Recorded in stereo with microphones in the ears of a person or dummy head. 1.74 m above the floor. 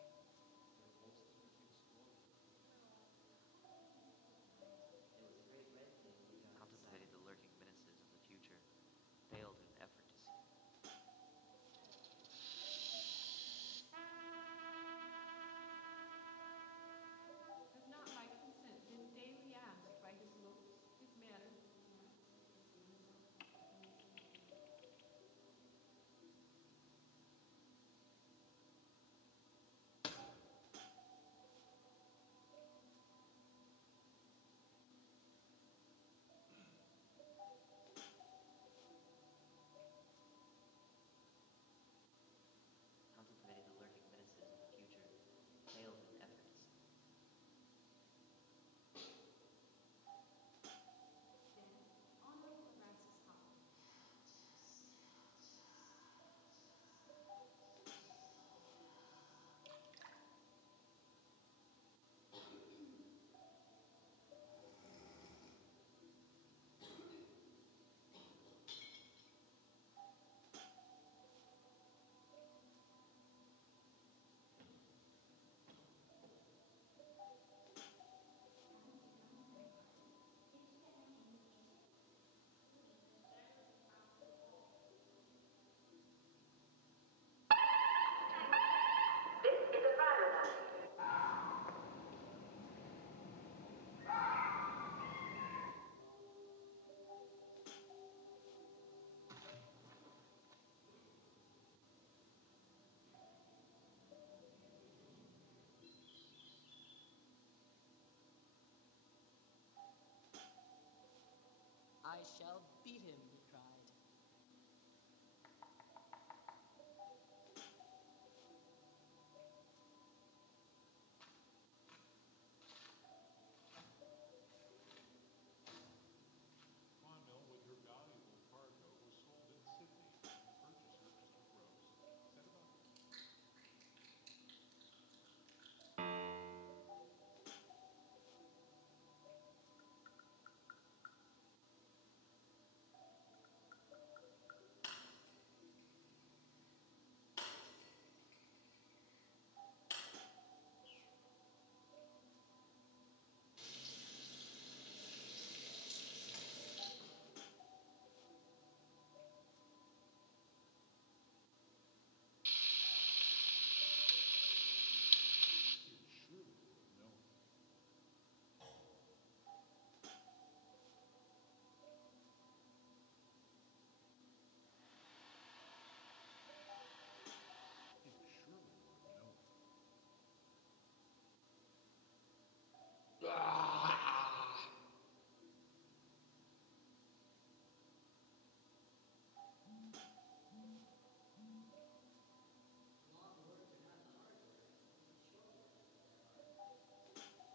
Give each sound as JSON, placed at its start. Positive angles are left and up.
{"t": 0.8, "sound": "a man speaking", "side_deg": 10, "distance_m": 2.5}
{"t": 2.6, "sound": "a woman speaking", "side_deg": -50, "distance_m": 0.9}
{"t": 5.2, "sound": "a man speaking", "side_deg": -35, "distance_m": 2.0}
{"t": 6.6, "sound": "a man speaking", "side_deg": 0, "distance_m": 0.5}
{"t": 9.3, "sound": "a cupboard door", "side_deg": 20, "distance_m": 0.8}
{"t": 11.7, "sound": "a hiss", "side_deg": -35, "distance_m": 0.6}
{"t": 13.9, "sound": "a trumpet", "side_deg": -45, "distance_m": 1.0}
{"t": 17.7, "sound": "a woman speaking", "side_deg": 5, "distance_m": 2.0}
{"t": 21.6, "sound": "a woman speaking", "side_deg": 15, "distance_m": 4.0}
{"t": 23.4, "sound": "a crack", "side_deg": 40, "distance_m": 0.9}
{"t": 30.0, "sound": "a door slam", "side_deg": 35, "distance_m": 1.5}
{"t": 36.5, "sound": "throat clearing", "side_deg": -15, "distance_m": 3.5}
{"t": 43.1, "sound": "a man speaking", "side_deg": 15, "distance_m": 1.8}
{"t": 45.7, "sound": "a snare drum", "side_deg": 15, "distance_m": 3.0}
{"t": 49.0, "sound": "a snare drum", "side_deg": 15, "distance_m": 4.5}
{"t": 51.5, "sound": "a woman speaking", "side_deg": 80, "distance_m": 5.0}
{"t": 53.7, "sound": "whispering", "side_deg": 30, "distance_m": 6.0}
{"t": 59.6, "sound": "dripping", "side_deg": -70, "distance_m": 1.4}
{"t": 62.3, "sound": "a cough", "side_deg": 30, "distance_m": 4.5}
{"t": 68.7, "sound": "breaking glass", "side_deg": 45, "distance_m": 2.5}
{"t": 74.6, "sound": "a thud", "side_deg": -40, "distance_m": 1.5}
{"t": 78.7, "sound": "a woman speaking", "side_deg": -45, "distance_m": 7.0}
{"t": 82.5, "sound": "a woman speaking", "side_deg": 70, "distance_m": 5.5}
{"t": 87.5, "sound": "a fire alarm", "side_deg": -40, "distance_m": 0.6}
{"t": 91.0, "sound": "a scream", "side_deg": 50, "distance_m": 1.2}
{"t": 95.8, "sound": "a flute", "side_deg": 15, "distance_m": 3.0}
{"t": 99.3, "sound": "a splash", "side_deg": -20, "distance_m": 1.0}
{"t": 100.7, "sound": "a child speaking", "side_deg": -45, "distance_m": 6.0}
{"t": 105.8, "sound": "a bird", "side_deg": 45, "distance_m": 5.0}
{"t": 112.0, "sound": "a woman speaking", "side_deg": 85, "distance_m": 0.7}
{"t": 115.4, "sound": "knocking", "side_deg": 10, "distance_m": 1.0}
{"t": 121.2, "sound": "tearing paper", "side_deg": 5, "distance_m": 1.7}
{"t": 125.7, "sound": "an alarm clock", "side_deg": 50, "distance_m": 2.0}
{"t": 127.0, "sound": "a man speaking", "side_deg": 20, "distance_m": 1.6}
{"t": 132.8, "sound": "chewing", "side_deg": -70, "distance_m": 3.5}
{"t": 136.0, "sound": "a piano", "side_deg": -40, "distance_m": 0.7}
{"t": 139.8, "sound": "tapping", "side_deg": 40, "distance_m": 0.7}
{"t": 144.8, "sound": "breaking glass", "side_deg": 20, "distance_m": 6.5}
{"t": 150.8, "sound": "a bird", "side_deg": 35, "distance_m": 1.2}
{"t": 153.6, "sound": "frying", "side_deg": 0, "distance_m": 6.5}
{"t": 157.0, "sound": "a snare drum", "side_deg": 65, "distance_m": 3.5}
{"t": 162.4, "sound": "frying", "side_deg": -10, "distance_m": 0.6}
{"t": 165.9, "sound": "a man speaking", "side_deg": 5, "distance_m": 1.5}
{"t": 168.6, "sound": "a clunk", "side_deg": 0, "distance_m": 7.5}
{"t": 174.7, "sound": "a hair dryer", "side_deg": 0, "distance_m": 0.6}
{"t": 178.0, "sound": "a man speaking", "side_deg": 55, "distance_m": 0.8}
{"t": 183.2, "sound": "a scream", "side_deg": 35, "distance_m": 1.3}
{"t": 189.6, "sound": "a phone buzzing", "side_deg": 45, "distance_m": 1.6}
{"t": 193.0, "sound": "a man speaking", "side_deg": -40, "distance_m": 6.0}